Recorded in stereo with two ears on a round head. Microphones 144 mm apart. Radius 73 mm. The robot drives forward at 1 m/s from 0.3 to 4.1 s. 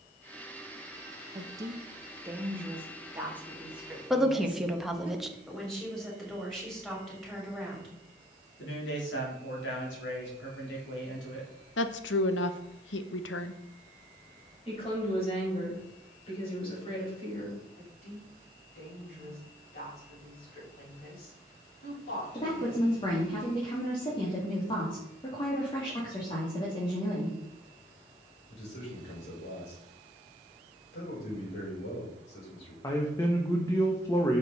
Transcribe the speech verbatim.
A deep, dangerous, ghastly But look here, straightforwardness. Fyodor Pavlovitch. When she was at the door, she stopped and turned around. The noonday sun poured down its rays perpendicularly into it. That's true enough, he returned. He clung to his anger because he was afraid of fear. A deep, dangerous, dastardly striplingness. Who thought The to do backwoodsman's such a brain, having thing? become the recipient of new thoughts, required a fresh exercise of its ingenuity. The decision comes at last. That will do me very well, says Mister I have been a good deal flurried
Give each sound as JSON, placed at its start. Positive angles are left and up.
{"t": 1.4, "sound": "a woman speaking", "side_deg": -25, "distance_m": 1.3}
{"t": 4.1, "sound": "a woman speaking", "side_deg": 0, "distance_m": 1.3}
{"t": 5.5, "sound": "a woman speaking", "side_deg": 0, "distance_m": 4.5}
{"t": 8.6, "sound": "a man speaking", "side_deg": 80, "distance_m": 3.5}
{"t": 11.8, "sound": "a woman speaking", "side_deg": 85, "distance_m": 0.9}
{"t": 14.7, "sound": "a woman speaking", "side_deg": 35, "distance_m": 6.0}
{"t": 17.8, "sound": "a woman speaking", "side_deg": 60, "distance_m": 6.0}
{"t": 22.4, "sound": "a woman speaking", "side_deg": 30, "distance_m": 2.5}
{"t": 28.5, "sound": "a man speaking", "side_deg": 75, "distance_m": 5.5}
{"t": 32.8, "sound": "a man speaking", "side_deg": 20, "distance_m": 1.2}